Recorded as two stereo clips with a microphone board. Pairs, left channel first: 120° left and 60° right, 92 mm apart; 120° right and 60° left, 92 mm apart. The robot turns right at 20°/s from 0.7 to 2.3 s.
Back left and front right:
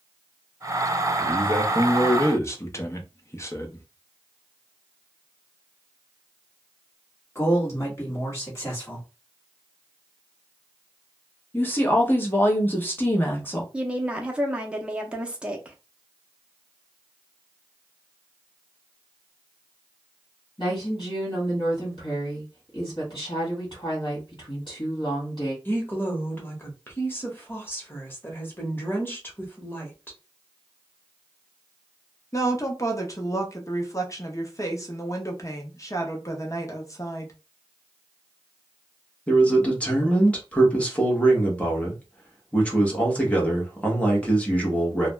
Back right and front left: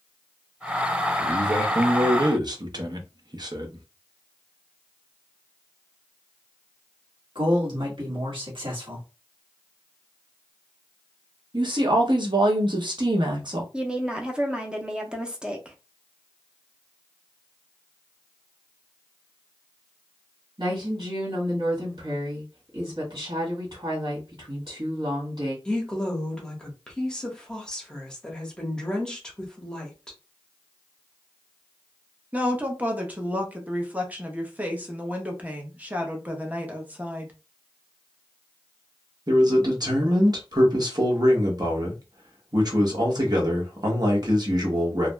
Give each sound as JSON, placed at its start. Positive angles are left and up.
{"t": 1.2, "sound": "a man speaking", "azimuth_deg": 50, "distance_m": 0.6}
{"t": 7.3, "sound": "a man speaking", "azimuth_deg": 65, "distance_m": 1.6}
{"t": 11.5, "sound": "a woman speaking", "azimuth_deg": 55, "distance_m": 0.8}
{"t": 13.7, "sound": "a woman speaking", "azimuth_deg": 0, "distance_m": 0.6}
{"t": 20.6, "sound": "a woman speaking", "azimuth_deg": 90, "distance_m": 1.7}
{"t": 25.6, "sound": "a woman speaking", "azimuth_deg": 165, "distance_m": 1.0}
{"t": 32.3, "sound": "a woman speaking", "azimuth_deg": 120, "distance_m": 0.7}
{"t": 39.3, "sound": "a man speaking", "azimuth_deg": 50, "distance_m": 1.1}